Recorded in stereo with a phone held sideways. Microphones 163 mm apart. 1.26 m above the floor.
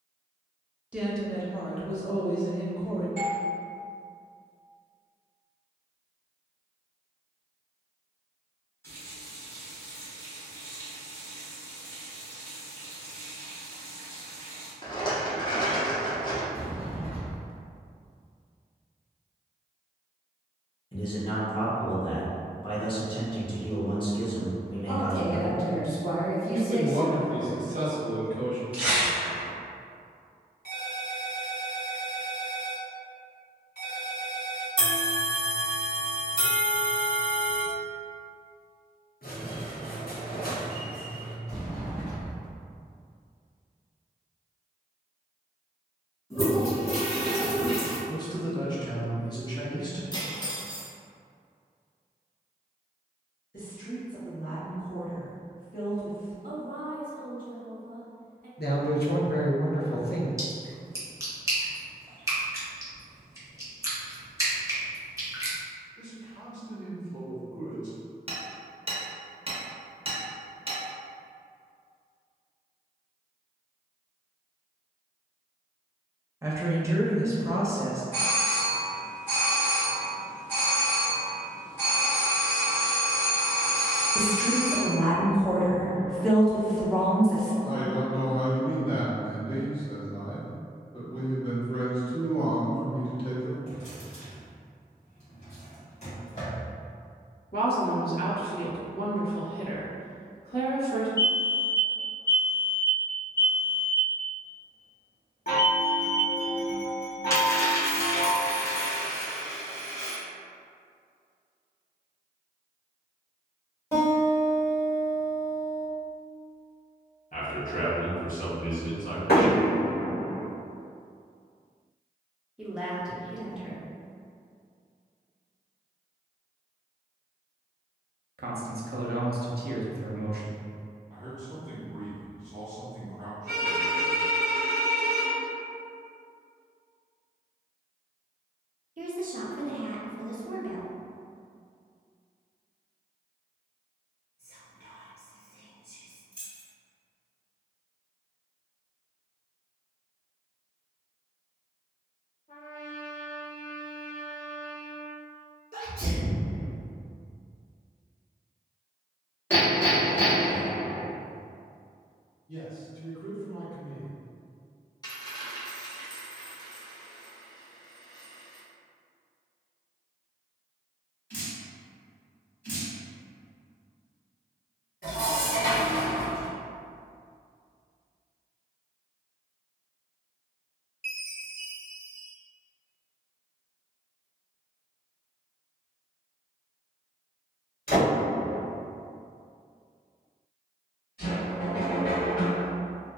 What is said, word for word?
Danton at heart was always an incorrigible. And is it not probable that, by thus attempting to heal one schism, we may I'll cause take it up another? to her, Squire, if you You've say been so. wonderfully successful in coaching. Most of the Dutch town is a Chinese town. The streets of the Latin Quarter filled with Arise, O Jehovah. Now, there's one very wonderful thing. This constant inflow of goods. After enduring this process, the streets of the Latin Quarter filled with throngs of... I don't know how you mean that, Mandy, says I, but we have been friends too long for me to take offense. Rosalind was out to be a wonderful hitter. Clara first... After traveling for some distance, I reached. He laughed and hit at her. Constance colored almost to tears with her emotion. I heard something breathing, saw something crouched. Here's the shop for the hat for the sword belt. Sometimes the things you see. Yes, to recruit for my committee.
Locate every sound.
0.9 s a woman speaking: 10° right (ahead or behind), 0.6 m; by 3.1 s 60° left (ahead or behind), 1.1 m
3.2 s a doorbell: 50° left (ahead or behind), 1.4 m
8.8 s a running tap: 15° left (ahead or behind), 0.8 m
14.8 s a rattle: 30° left (ahead or behind), 0.5 m
16.5 s a sliding door: 35° right (ahead or behind), 0.6 m
20.9 s a man speaking: 30° left (ahead or behind), 0.9 m
24.9 s a woman speaking: 70° left (ahead or behind), 1.2 m
26.5 s a man speaking: 50° right (ahead or behind), 0.7 m
28.7 s tearing paper: 10° right (ahead or behind), 0.8 m
30.6 s a ringtone: 65° left (ahead or behind), 1.8 m
34.8 s a bell: 5° left (ahead or behind), 1.5 m
39.2 s a squeak: 65° left (ahead or behind), 0.6 m
41.5 s a sliding door: 40° left (ahead or behind), 1.2 m
46.3 s a toilet flushing: 20° left (ahead or behind), 1.1 m
48.1 s a man speaking: 25° left (ahead or behind), 0.7 m
50.1 s cutlery clinking: 25° left (ahead or behind), 0.6 m
53.5 s a woman speaking: 55° left (ahead or behind), 0.9 m
56.4 s a woman speaking: 60° right (ahead or behind), 0.9 m
58.6 s a man speaking: 80° left, 0.6 m
60.4 s a splash: 20° right (ahead or behind), 0.7 m
66.0 s a man speaking: 50° left (ahead or behind), 1.2 m
68.3 s hammering: 35° right (ahead or behind), 0.6 m
76.4 s a woman speaking: 15° right (ahead or behind), 0.7 m
78.1 s a doorbell: 10° left (ahead or behind), 1.5 m
84.2 s a woman speaking: 5° left (ahead or behind), 0.7 m
87.6 s a man speaking: 35° left (ahead or behind), 0.7 m
93.7 s a drawer: 45° left (ahead or behind), 1.4 m
97.5 s a woman speaking: 70° left (ahead or behind), 0.8 m
101.2 s a fire alarm: 15° left (ahead or behind), 1.5 m
105.5 s a chime: 65° left (ahead or behind), 1.1 m
107.3 s a dropped coin: 20° left (ahead or behind), 0.6 m
113.9 s a guitar: 20° left (ahead or behind), 1.1 m
117.3 s a man speaking: 55° left (ahead or behind), 0.8 m
119.3 s hammering: 75° left (ahead or behind), 1.4 m
122.6 s a woman speaking: 5° right (ahead or behind), 0.7 m
128.4 s a man speaking: 75° right (ahead or behind), 0.5 m
131.1 s a man speaking: 25° right (ahead or behind), 0.6 m
133.5 s a violin: 70° right (ahead or behind), 0.5 m
139.0 s a woman speaking: 55° right (ahead or behind), 0.5 m
144.4 s whispering: 85° left, 1.2 m
146.3 s keys jangling: 35° right (ahead or behind), 0.6 m
152.5 s a trumpet: 50° left (ahead or behind), 0.7 m
155.7 s a sneeze: 65° right (ahead or behind), 0.8 m
159.5 s hammering: 10° left (ahead or behind), 1.0 m
162.5 s a man speaking: 5° left (ahead or behind), 0.8 m
165.0 s a dropped coin: 25° left (ahead or behind), 0.5 m
171.3 s dripping: 10° left (ahead or behind), 1.2 m
175.0 s dishes clattering: 65° left (ahead or behind), 1.4 m
181.0 s a chime: 45° left (ahead or behind), 0.6 m
187.9 s a door slam: 65° left (ahead or behind), 1.4 m
191.2 s knocking: 70° left (ahead or behind), 1.5 m